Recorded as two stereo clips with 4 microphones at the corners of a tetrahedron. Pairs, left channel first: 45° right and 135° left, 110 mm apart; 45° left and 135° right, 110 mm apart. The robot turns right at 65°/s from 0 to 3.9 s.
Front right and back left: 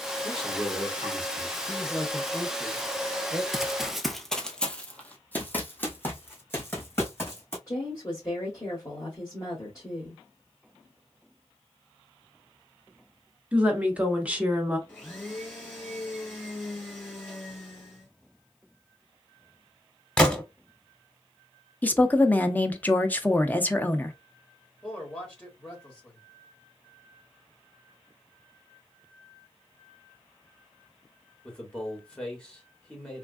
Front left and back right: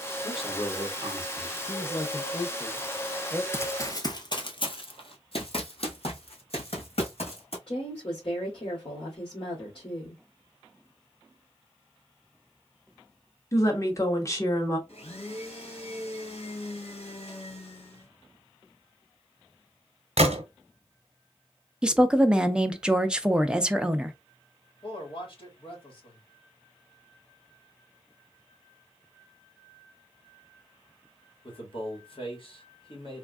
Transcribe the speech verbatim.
This is really real constant. Feels like an empty. James was very careful of his mother, too. You let me go and cheer him up. He spoke of a man named George Ford as her owner. Fuller watched it breathlessly. With a bold face, he made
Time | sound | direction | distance
0.2 | a man speaking | 130° left | 2.5 m
1.7 | a man speaking | 10° left | 0.6 m
3.5 | running footsteps | 55° left | 0.6 m
7.7 | a woman speaking | 15° left | 1.7 m
13.5 | a woman speaking | 70° left | 1.0 m
14.9 | a blender | 30° left | 1.7 m
20.2 | a gunshot | 130° right | 0.9 m
21.8 | a woman speaking | 70° right | 0.5 m
24.8 | a man speaking | 30° left | 1.9 m
31.4 | a man speaking | 35° left | 1.7 m